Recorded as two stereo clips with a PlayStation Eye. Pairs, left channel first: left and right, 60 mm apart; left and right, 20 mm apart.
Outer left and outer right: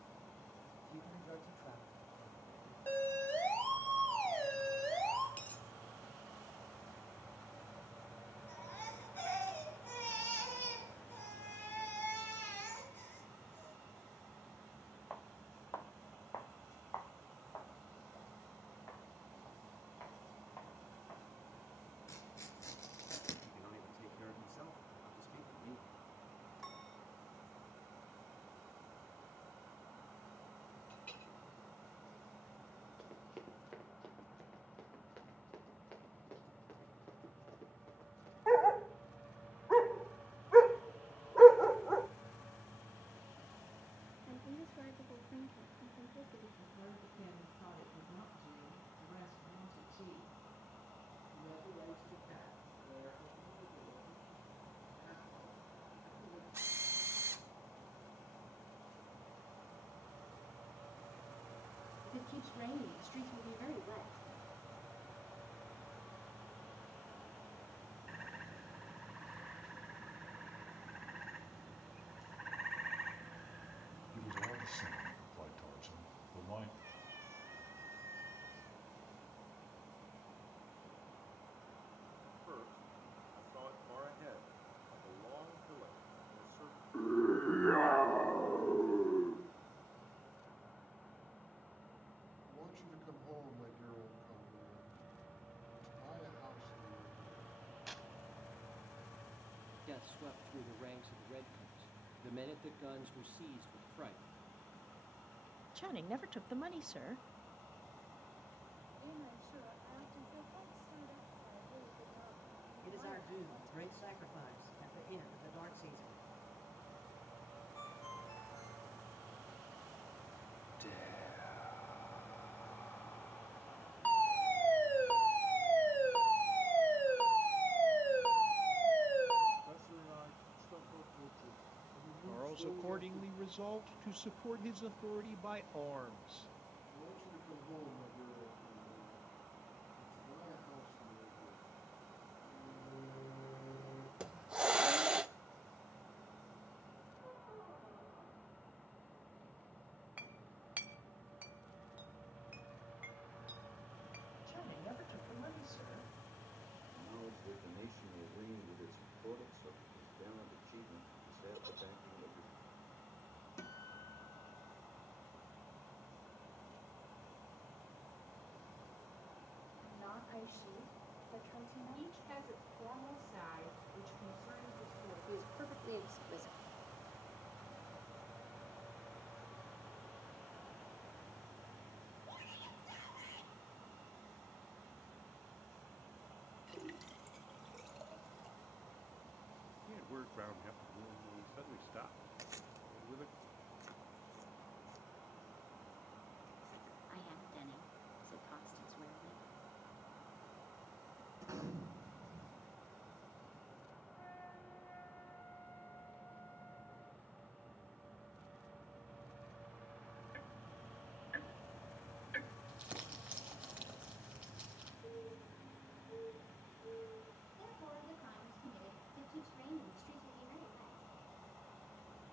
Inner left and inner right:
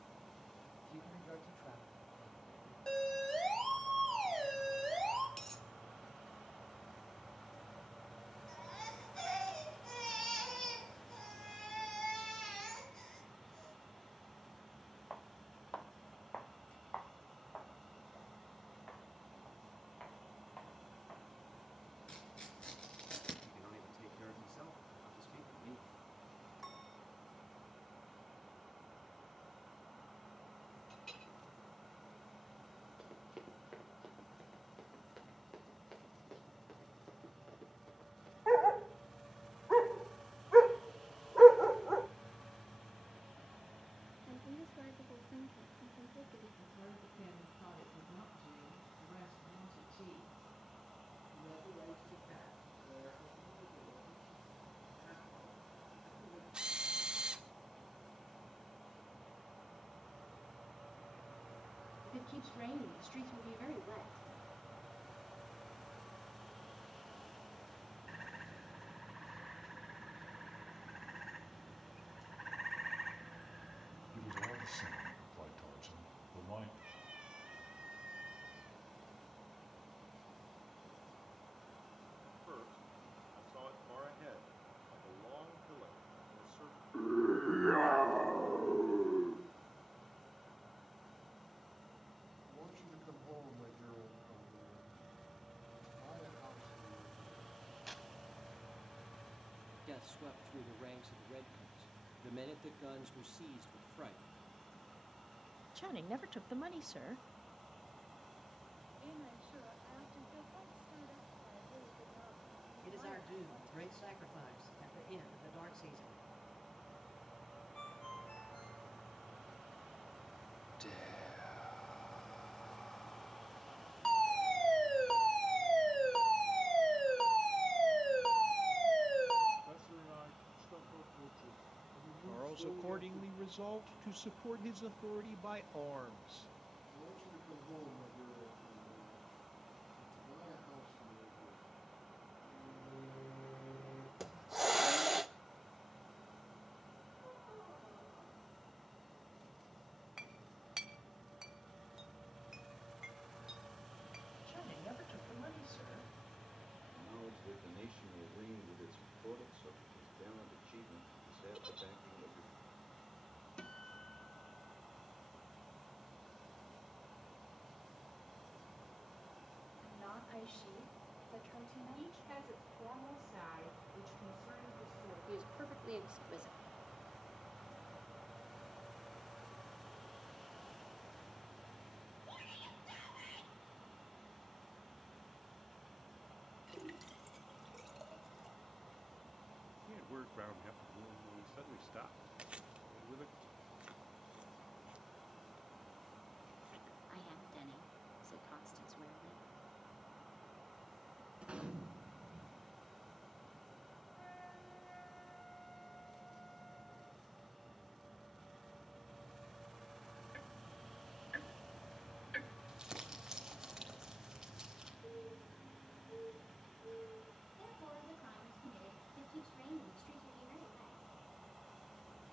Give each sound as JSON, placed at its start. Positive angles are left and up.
{"t": 0.8, "sound": "a man speaking", "side_deg": 65, "distance_m": 4.5}
{"t": 2.9, "sound": "a siren", "side_deg": 35, "distance_m": 3.5}
{"t": 5.4, "sound": "a dropped coin", "side_deg": 25, "distance_m": 1.8}
{"t": 8.5, "sound": "a baby crying", "side_deg": 35, "distance_m": 4.0}
{"t": 15.1, "sound": "footsteps", "side_deg": 10, "distance_m": 0.9}
{"t": 22.1, "sound": "tearing paper", "side_deg": 55, "distance_m": 4.0}
{"t": 23.4, "sound": "a man speaking", "side_deg": 40, "distance_m": 6.0}
{"t": 26.6, "sound": "a piano", "side_deg": 5, "distance_m": 1.2}
{"t": 30.9, "sound": "a clink", "side_deg": 30, "distance_m": 8.5}
{"t": 33.0, "sound": "running footsteps", "side_deg": -5, "distance_m": 3.0}
{"t": 38.5, "sound": "a dog barking", "side_deg": 10, "distance_m": 0.5}
{"t": 44.3, "sound": "a woman speaking", "side_deg": 10, "distance_m": 1.0}
{"t": 46.6, "sound": "a woman speaking", "side_deg": 55, "distance_m": 7.0}
{"t": 51.3, "sound": "a man speaking", "side_deg": 65, "distance_m": 10.0}
{"t": 56.5, "sound": "a drill", "side_deg": -45, "distance_m": 1.6}
{"t": 62.0, "sound": "a woman speaking", "side_deg": 50, "distance_m": 8.5}
{"t": 68.1, "sound": "a bird", "side_deg": -5, "distance_m": 1.4}
{"t": 74.1, "sound": "a man speaking", "side_deg": 15, "distance_m": 3.5}
{"t": 76.8, "sound": "a cat meowing", "side_deg": -45, "distance_m": 2.0}
{"t": 82.2, "sound": "a man speaking", "side_deg": -45, "distance_m": 1.7}
{"t": 86.9, "sound": "a scream", "side_deg": 20, "distance_m": 1.7}
{"t": 92.5, "sound": "a man speaking", "side_deg": 5, "distance_m": 5.0}
{"t": 97.9, "sound": "tearing paper", "side_deg": 0, "distance_m": 0.7}
{"t": 99.9, "sound": "a man speaking", "side_deg": -25, "distance_m": 1.4}
{"t": 105.8, "sound": "a woman speaking", "side_deg": -15, "distance_m": 0.5}
{"t": 109.0, "sound": "a woman speaking", "side_deg": -70, "distance_m": 3.5}
{"t": 112.8, "sound": "a man speaking", "side_deg": 40, "distance_m": 4.0}
{"t": 117.7, "sound": "a ringtone", "side_deg": 85, "distance_m": 9.5}
{"t": 120.8, "sound": "whispering", "side_deg": 35, "distance_m": 0.6}
{"t": 124.0, "sound": "a fire alarm", "side_deg": 30, "distance_m": 2.0}
{"t": 129.7, "sound": "a man speaking", "side_deg": -55, "distance_m": 0.9}
{"t": 132.3, "sound": "a man speaking", "side_deg": -15, "distance_m": 0.5}
{"t": 136.9, "sound": "a man speaking", "side_deg": 45, "distance_m": 8.5}
{"t": 142.4, "sound": "a microwave", "side_deg": 65, "distance_m": 1.2}
{"t": 144.2, "sound": "a hiss", "side_deg": -15, "distance_m": 0.5}
{"t": 147.2, "sound": "a squeak", "side_deg": 20, "distance_m": 3.5}
{"t": 150.2, "sound": "a clink", "side_deg": -25, "distance_m": 1.6}
{"t": 154.5, "sound": "a woman speaking", "side_deg": 80, "distance_m": 4.0}
{"t": 156.9, "sound": "a man speaking", "side_deg": -65, "distance_m": 2.0}
{"t": 161.5, "sound": "a giggle", "side_deg": -50, "distance_m": 1.4}
{"t": 163.6, "sound": "a guitar", "side_deg": 50, "distance_m": 0.9}
{"t": 169.8, "sound": "a woman speaking", "side_deg": 50, "distance_m": 3.5}
{"t": 171.9, "sound": "a woman speaking", "side_deg": 0, "distance_m": 3.0}
{"t": 175.3, "sound": "a woman speaking", "side_deg": -50, "distance_m": 1.6}
{"t": 182.2, "sound": "a shout", "side_deg": 60, "distance_m": 5.5}
{"t": 186.7, "sound": "a splash", "side_deg": -5, "distance_m": 1.2}
{"t": 189.9, "sound": "a man speaking", "side_deg": -35, "distance_m": 0.6}
{"t": 192.4, "sound": "chewing", "side_deg": -65, "distance_m": 1.1}
{"t": 197.1, "sound": "a woman speaking", "side_deg": 20, "distance_m": 1.3}
{"t": 201.3, "sound": "a gunshot", "side_deg": -60, "distance_m": 2.0}
{"t": 204.2, "sound": "a flute", "side_deg": 45, "distance_m": 1.0}
{"t": 210.3, "sound": "ticking", "side_deg": 30, "distance_m": 0.7}
{"t": 212.7, "sound": "crumpling", "side_deg": -20, "distance_m": 4.0}
{"t": 215.0, "sound": "a bird", "side_deg": 55, "distance_m": 6.0}
{"t": 217.6, "sound": "a woman speaking", "side_deg": 65, "distance_m": 6.5}
{"t": 219.1, "sound": "a woman speaking", "side_deg": 55, "distance_m": 6.0}